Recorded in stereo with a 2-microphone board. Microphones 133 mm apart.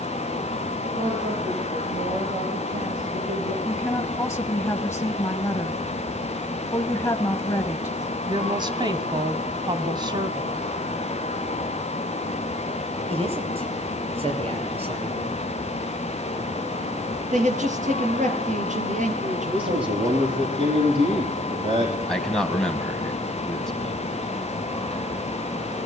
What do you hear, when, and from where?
0.8 s a woman speaking: 60° right (ahead or behind), 7.5 m; by 3.5 s 75° right (ahead or behind), 8.5 m
3.6 s a woman speaking: 20° left (ahead or behind), 1.0 m
8.2 s a woman speaking: 35° right (ahead or behind), 1.5 m
13.1 s a man speaking: 50° right (ahead or behind), 4 m
17.3 s a man speaking: 75° right (ahead or behind), 4.5 m
19.5 s a man speaking: 50° right (ahead or behind), 7.5 m
22.1 s a man speaking: 5° left (ahead or behind), 1.8 m